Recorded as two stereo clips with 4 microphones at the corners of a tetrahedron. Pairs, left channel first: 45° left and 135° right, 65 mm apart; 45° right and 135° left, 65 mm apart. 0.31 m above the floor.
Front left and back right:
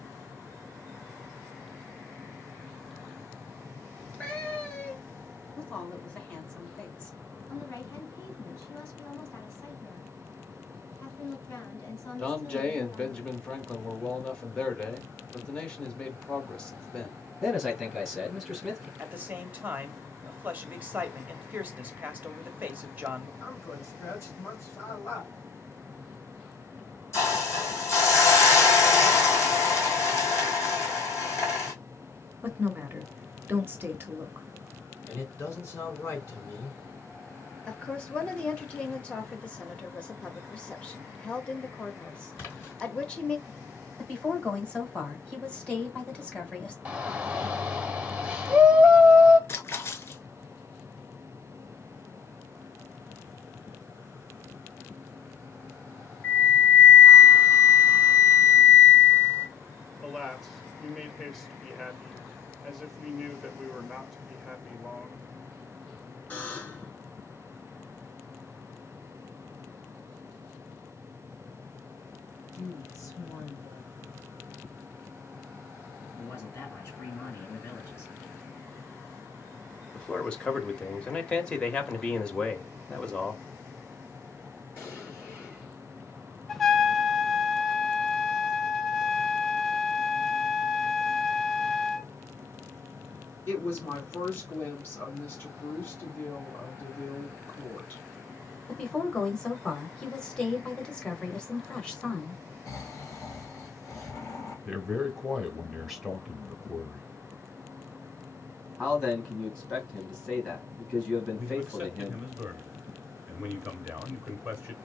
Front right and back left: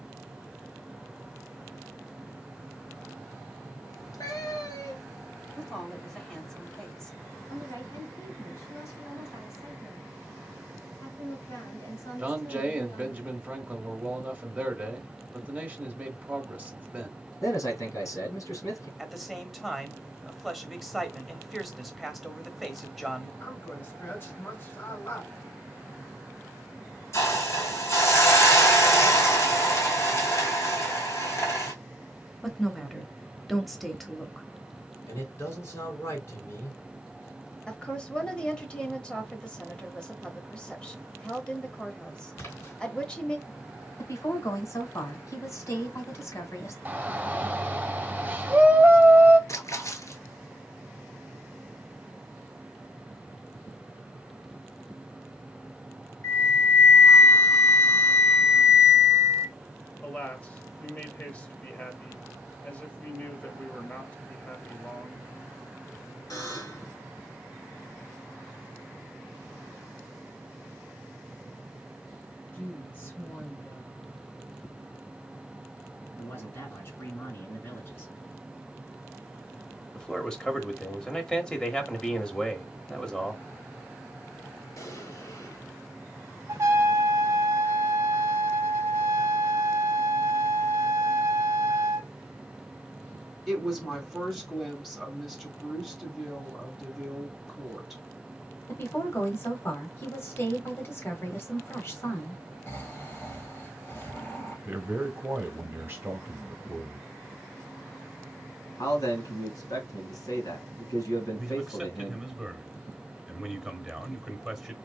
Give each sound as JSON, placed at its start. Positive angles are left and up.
{"t": 3.9, "sound": "a cat meowing", "azimuth_deg": -25, "distance_m": 1.7}
{"t": 5.6, "sound": "a woman speaking", "azimuth_deg": 30, "distance_m": 1.3}
{"t": 7.5, "sound": "a woman speaking", "azimuth_deg": -5, "distance_m": 3.0}
{"t": 12.2, "sound": "a man speaking", "azimuth_deg": 100, "distance_m": 1.0}
{"t": 17.4, "sound": "a man speaking", "azimuth_deg": -40, "distance_m": 1.9}
{"t": 19.0, "sound": "a man speaking", "azimuth_deg": -140, "distance_m": 0.9}
{"t": 23.4, "sound": "a man speaking", "azimuth_deg": 10, "distance_m": 2.5}
{"t": 27.1, "sound": "a hiss", "azimuth_deg": 0, "distance_m": 3.0}
{"t": 32.4, "sound": "a woman speaking", "azimuth_deg": -135, "distance_m": 1.0}
{"t": 35.1, "sound": "a man speaking", "azimuth_deg": 0, "distance_m": 3.0}
{"t": 37.7, "sound": "a woman speaking", "azimuth_deg": 10, "distance_m": 0.9}
{"t": 42.4, "sound": "a splash", "azimuth_deg": 0, "distance_m": 3.5}
{"t": 44.0, "sound": "a woman speaking", "azimuth_deg": -25, "distance_m": 1.8}
{"t": 46.9, "sound": "a shout", "azimuth_deg": 170, "distance_m": 1.1}
{"t": 49.5, "sound": "a splash", "azimuth_deg": -5, "distance_m": 0.8}
{"t": 56.2, "sound": "a flute", "azimuth_deg": -10, "distance_m": 1.6}
{"t": 60.0, "sound": "a man speaking", "azimuth_deg": -40, "distance_m": 1.0}
{"t": 66.3, "sound": "a buzzer", "azimuth_deg": -20, "distance_m": 1.5}
{"t": 72.5, "sound": "a woman speaking", "azimuth_deg": 10, "distance_m": 2.5}
{"t": 76.2, "sound": "a man speaking", "azimuth_deg": 5, "distance_m": 3.0}
{"t": 80.0, "sound": "a man speaking", "azimuth_deg": 20, "distance_m": 0.9}
{"t": 84.8, "sound": "an explosion", "azimuth_deg": -10, "distance_m": 3.0}
{"t": 86.5, "sound": "a trumpet", "azimuth_deg": 130, "distance_m": 0.6}
{"t": 93.5, "sound": "a woman speaking", "azimuth_deg": 50, "distance_m": 1.8}
{"t": 98.7, "sound": "a woman speaking", "azimuth_deg": -20, "distance_m": 1.1}
{"t": 102.7, "sound": "snoring", "azimuth_deg": 15, "distance_m": 2.0}
{"t": 104.7, "sound": "a man speaking", "azimuth_deg": 135, "distance_m": 1.1}
{"t": 108.8, "sound": "a man speaking", "azimuth_deg": -30, "distance_m": 2.5}
{"t": 111.3, "sound": "a man speaking", "azimuth_deg": -175, "distance_m": 1.0}